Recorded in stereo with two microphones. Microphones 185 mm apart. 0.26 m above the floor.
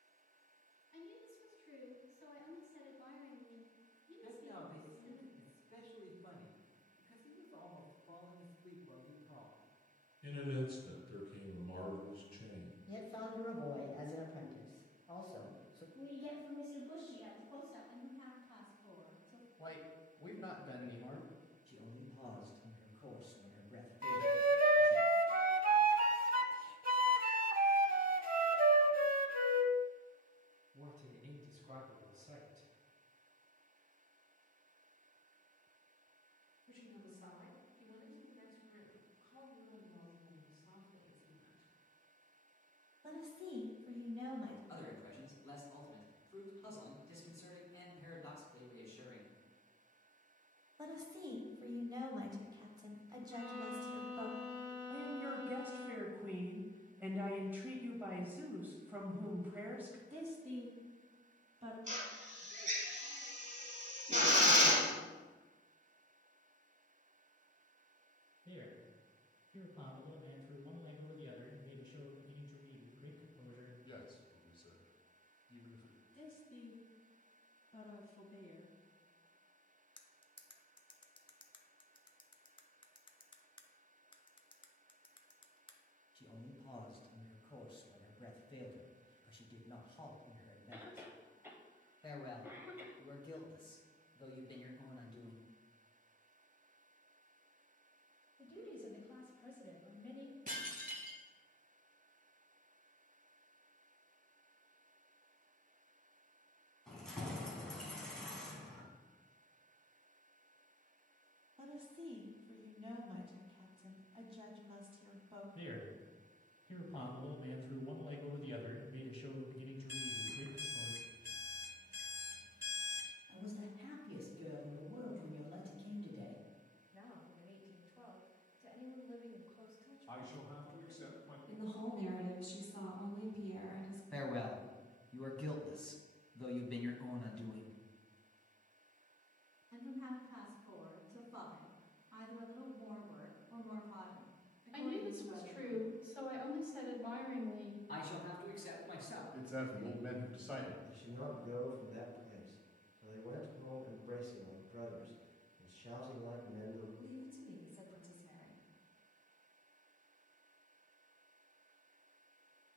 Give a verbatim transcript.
I knew this was true, so I only said admiringly, "You must be no, it's especially funny, because he was almost falling asleep while we talked." In an instant there came a marvelous change. It found her a boy as an apprentice. Also, so we get from Missus Bushy at the post up and who have task for. So like, we've not done any harm. She only paused in her course when her breath failed. What an indescribable sight. Pushing them aside, he went into the next room, calling them all and softly as he went. Let us see, for you know my other impressions, less ultimate, proved puzzling, disconcerting, and paradoxically reassuring. Let us see, for you know, my dear captain, a gentlest your boat. I am your guest, fair queen, and I entreat you by Zeus, from whom prayers this be, but there. Hereupon the little man threw one leg over the other and made a show of beginning to read with great composure. Yes, he said. Even if it this be but a forbear. She only paused in her course when her breath failed her, for she did not halt in her advance. Farewell, you are guiltless, though you've been your own undoing. The duties of the class president are many. Let us see, for you know, my dear captain, a judge must hear both. There. Hereupon the little man threw one leg over the other and made a show of beginning to read with great composure. I was the happiest girl in the world when your letter came today. Now, in eighteen twelve, to anyone living in close touch, I shall have to accept my... In the whole narrative, she saw only Pierre and his... Farewell. You are guiltless, though you've been your own undoing. And from half past four till five, either a little more work or more modern. I knew this was true, so I only said admiringly, I shall have to accept myself. It's as the old men have decided. They should not go from that place. So they went home embracing like brothers and shouting like men who... Leave it to me, said Princess Mary.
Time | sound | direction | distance
0.9 | a woman speaking | 45° left (ahead or behind) | 2.0 m
4.2 | a man speaking | 50° left (ahead or behind) | 1.6 m
10.2 | a man speaking | 60° left (ahead or behind) | 2.5 m
12.9 | a man speaking | 25° left (ahead or behind) | 0.9 m
15.9 | a woman speaking | 20° right (ahead or behind) | 2.5 m
17.9 | a woman speaking | 30° left (ahead or behind) | 2.5 m
19.6 | a man speaking | 20° left (ahead or behind) | 1.1 m
21.7 | a man speaking | 35° left (ahead or behind) | 1.1 m
24.0 | a flute | 50° right (ahead or behind) | 0.5 m
30.7 | a man speaking | 45° right (ahead or behind) | 2 m
36.7 | a woman speaking | 55° left (ahead or behind) | 2.5 m
43.0 | a woman speaking | 35° right (ahead or behind) | 1.1 m
44.7 | a man speaking | 15° left (ahead or behind) | 3 m
50.8 | a woman speaking | 20° right (ahead or behind) | 1.0 m
53.3 | a violin | 45° right (ahead or behind) | 1.4 m
54.9 | a woman speaking | 10° right (ahead or behind) | 1.4 m
60.1 | a woman speaking | 35° right (ahead or behind) | 1.8 m
61.9 | a drill | 45° right (ahead or behind) | 1.1 m
68.5 | a man speaking | 20° left (ahead or behind) | 3 m
73.8 | a man speaking | 25° left (ahead or behind) | 1.0 m
76.1 | a woman speaking | 45° left (ahead or behind) | 1.5 m
80.0 | cutlery clinking | 25° left (ahead or behind) | 0.5 m
86.2 | a man speaking | 25° left (ahead or behind) | 1.1 m
90.7 | a cough | 10° right (ahead or behind) | 1.0 m
92.0 | a man speaking | 25° left (ahead or behind) | 1.2 m
98.4 | a woman speaking | 10° left (ahead or behind) | 1.3 m
100.5 | dishes clattering | 50° right (ahead or behind) | 0.9 m
106.9 | keys jangling | 5° left (ahead or behind) | 1.3 m
111.6 | a woman speaking | 30° right (ahead or behind) | 1.4 m
115.5 | a man speaking | 30° left (ahead or behind) | 1.4 m
119.9 | an alarm clock | 15° right (ahead or behind) | 1.6 m
123.3 | a man speaking | 30° right (ahead or behind) | 1.8 m
126.9 | a woman speaking | 5° right (ahead or behind) | 1.9 m
130.1 | a man speaking | 20° left (ahead or behind) | 1.3 m
131.5 | a woman speaking | 40° left (ahead or behind) | 1.5 m
134.1 | a man speaking | 5° left (ahead or behind) | 1.4 m
139.7 | a woman speaking | 15° right (ahead or behind) | 2.5 m
144.7 | a woman speaking | 10° right (ahead or behind) | 1.8 m
147.9 | a man speaking | 55° left (ahead or behind) | 2 m
149.3 | a man speaking | 5° right (ahead or behind) | 1.1 m
150.8 | a man speaking | 45° right (ahead or behind) | 2.5 m
157.0 | a woman speaking | 30° left (ahead or behind) | 2.0 m